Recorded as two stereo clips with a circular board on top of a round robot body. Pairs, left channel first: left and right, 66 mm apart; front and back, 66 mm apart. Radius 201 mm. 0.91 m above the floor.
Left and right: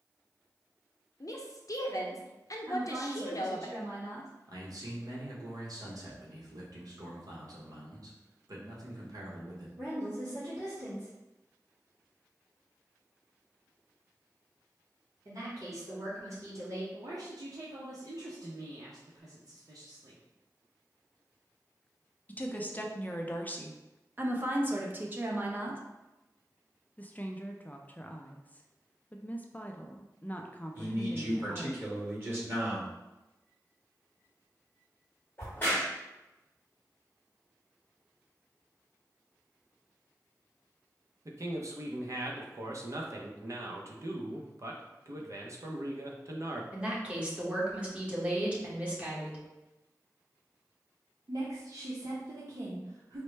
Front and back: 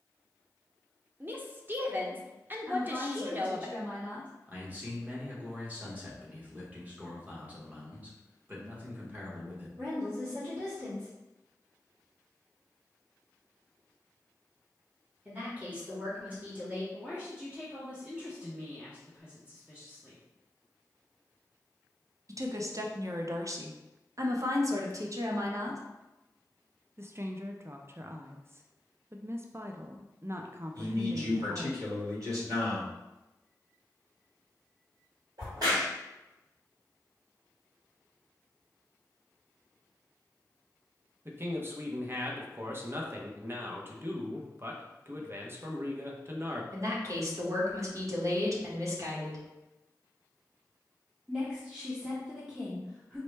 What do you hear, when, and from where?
1.2 s a woman speaking: 120° left, 0.8 m
2.7 s a woman speaking: 110° right, 0.9 m
4.5 s a man speaking: 115° right, 1.1 m
9.8 s a woman speaking: 140° right, 1.7 m
15.2 s a woman speaking: 115° right, 1.4 m
16.9 s a woman speaking: 105° right, 0.7 m
22.3 s a woman speaking: 155° left, 0.6 m
24.2 s a woman speaking: 145° right, 0.8 m
27.0 s a woman speaking: 150° left, 0.5 m
30.8 s a man speaking: 145° right, 1.7 m
35.4 s a crack: 155° left, 0.8 m
41.2 s a man speaking: 125° right, 0.7 m
46.7 s a woman speaking: 155° right, 1.3 m
51.3 s a woman speaking: 105° right, 0.9 m